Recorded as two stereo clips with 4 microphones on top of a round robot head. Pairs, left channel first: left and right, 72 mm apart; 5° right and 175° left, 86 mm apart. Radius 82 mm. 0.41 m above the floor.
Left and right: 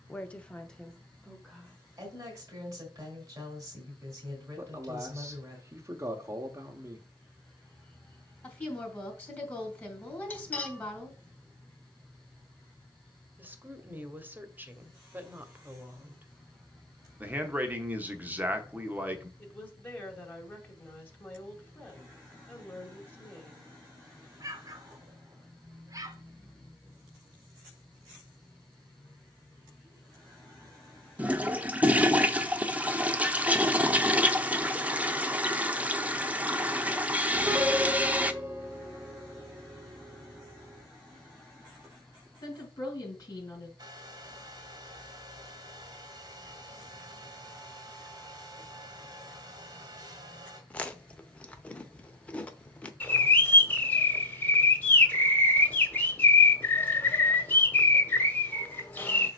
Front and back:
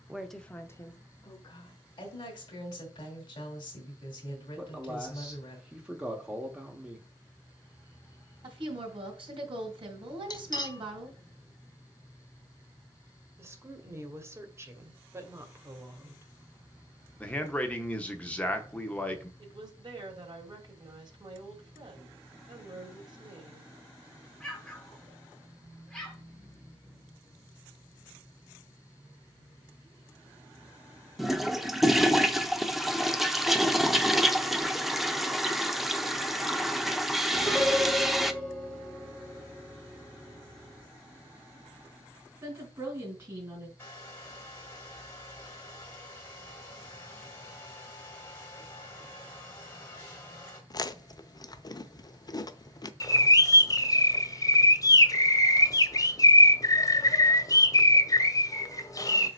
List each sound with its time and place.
0.1 s a woman speaking: 115° left, 1.0 m; by 1.8 s straight ahead, 1.8 m
2.0 s a woman speaking: 40° right, 3 m
4.6 s a man speaking: 105° right, 1.0 m
8.4 s a woman speaking: 155° left, 3.5 m
10.3 s cutlery clinking: 25° left, 0.8 m
13.4 s a woman speaking: 140° right, 1.4 m
17.2 s a man speaking: 60° right, 1.1 m
19.4 s a woman speaking: 150° left, 2.5 m
24.4 s an explosion: 80° right, 1.4 m
31.2 s a toilet flushing: 100° right, 0.8 m
37.3 s a piano: 70° right, 1.5 m
42.4 s a woman speaking: 125° left, 3 m
43.8 s a hair dryer: 65° right, 2 m
50.7 s chewing: 20° left, 0.7 m
53.0 s a bird: 30° left, 1.4 m